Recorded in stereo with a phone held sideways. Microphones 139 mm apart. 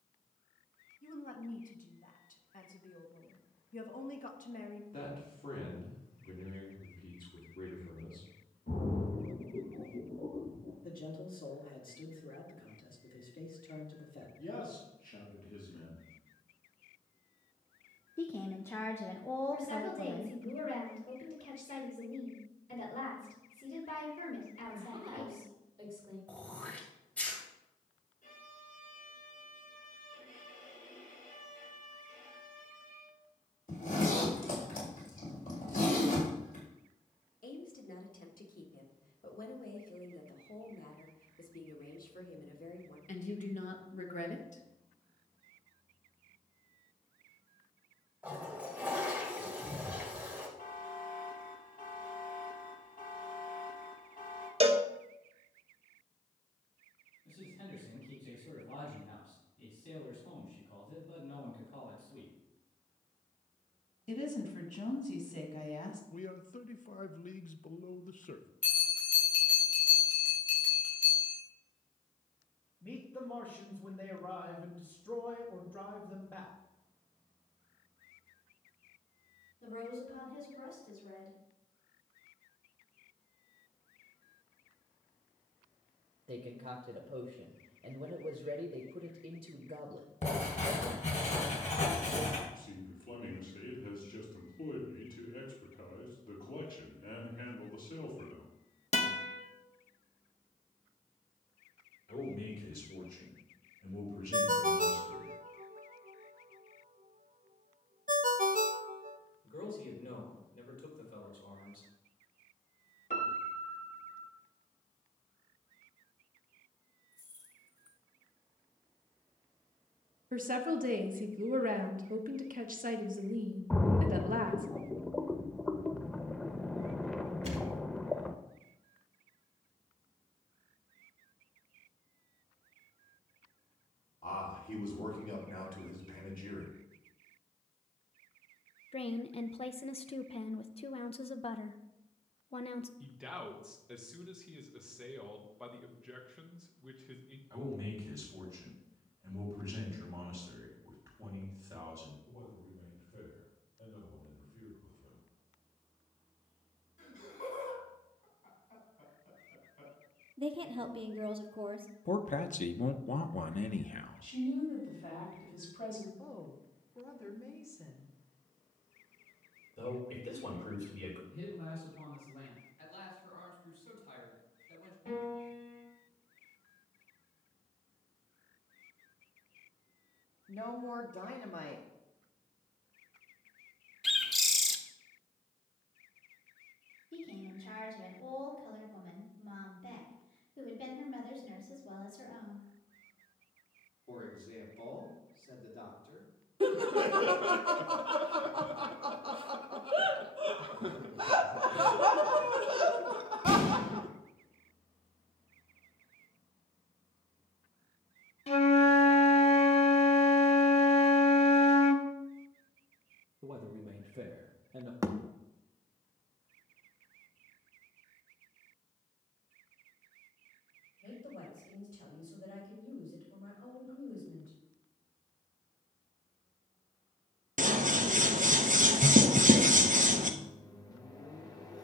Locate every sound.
1.0 s a woman speaking: 65° left (ahead or behind), 1.3 m
4.9 s a man speaking: 80° left, 2.5 m
8.7 s a splash: 80° left, 5 m
10.8 s a man speaking: 85° left, 2.5 m
14.4 s a man speaking: 75° left (ahead or behind), 1.9 m
18.2 s a woman speaking: 15° left (ahead or behind), 0.7 m
19.5 s a woman speaking: 80° left, 5 m
24.6 s a woman speaking: 30° right (ahead or behind), 3 m
26.3 s throat clearing: 10° left (ahead or behind), 2.5 m
28.2 s a violin: 75° left (ahead or behind), 5.5 m
33.7 s a zipper: 70° left (ahead or behind), 3.5 m
37.4 s a woman speaking: 80° left, 1.6 m
43.1 s a woman speaking: 60° left (ahead or behind), 1.6 m
48.2 s a toilet flushing: 10° right (ahead or behind), 1.8 m
50.6 s a buzzer: 65° left (ahead or behind), 1.6 m
54.6 s a cowbell: 45° right (ahead or behind), 0.6 m
57.2 s a man speaking: 75° left (ahead or behind), 3.5 m
64.1 s a woman speaking: 60° left (ahead or behind), 2 m
66.1 s a man speaking: 65° left (ahead or behind), 0.7 m
68.6 s a bell: 75° left (ahead or behind), 4 m
72.8 s a man speaking: 15° left (ahead or behind), 2 m
79.6 s a woman speaking: 75° left (ahead or behind), 4 m
86.3 s a man speaking: 60° right (ahead or behind), 1.0 m
90.2 s writing: 60° left (ahead or behind), 3.5 m
92.5 s a man speaking: 80° left, 2 m
98.9 s a guitar: 50° left (ahead or behind), 1.0 m
102.1 s a man speaking: 85° left, 4 m
104.3 s a ringtone: 65° right (ahead or behind), 0.5 m
109.4 s a man speaking: 90° left, 3.5 m
113.1 s a piano: 65° left (ahead or behind), 1.4 m
117.1 s keys jangling: 30° right (ahead or behind), 2.5 m
120.3 s a woman speaking: 75° right (ahead or behind), 1.0 m
123.7 s a splash: 5° left (ahead or behind), 0.7 m
127.4 s a thud: 50° right (ahead or behind), 1.7 m
134.2 s a man speaking: 70° left (ahead or behind), 3 m
138.9 s a woman speaking: 45° left (ahead or behind), 0.6 m
143.0 s a man speaking: 5° right (ahead or behind), 1.6 m
147.5 s a man speaking: 25° right (ahead or behind), 3 m
152.3 s a man speaking: 70° left (ahead or behind), 4.5 m
157.0 s laughter: 80° left, 4.5 m
160.4 s a woman speaking: 40° right (ahead or behind), 0.7 m
162.1 s a man speaking: 60° left (ahead or behind), 0.6 m
164.2 s a woman speaking: 75° left (ahead or behind), 4 m
166.2 s a woman speaking: 20° left (ahead or behind), 1.7 m
169.8 s a man speaking: 60° left (ahead or behind), 3.5 m
171.3 s a man speaking: 75° left (ahead or behind), 3.5 m
172.8 s a man speaking: 75° left (ahead or behind), 4 m
175.1 s a piano: 80° left, 3.5 m
180.5 s a woman speaking: 60° left (ahead or behind), 0.9 m
184.0 s a bird: centre (ahead or behind), 0.8 m
187.1 s a woman speaking: 75° left (ahead or behind), 4 m
194.1 s a man speaking: 80° left, 3.5 m
196.6 s laughter: 40° right (ahead or behind), 0.6 m
203.4 s an explosion: 75° left (ahead or behind), 4.5 m
208.5 s a flute: 45° left (ahead or behind), 0.8 m
213.4 s a man speaking: 50° right (ahead or behind), 0.9 m
215.0 s a thud: 20° right (ahead or behind), 0.6 m
221.0 s a woman speaking: 75° left (ahead or behind), 5 m
227.6 s scissors: 65° right (ahead or behind), 0.7 m
230.4 s a microwave: 25° left (ahead or behind), 1.0 m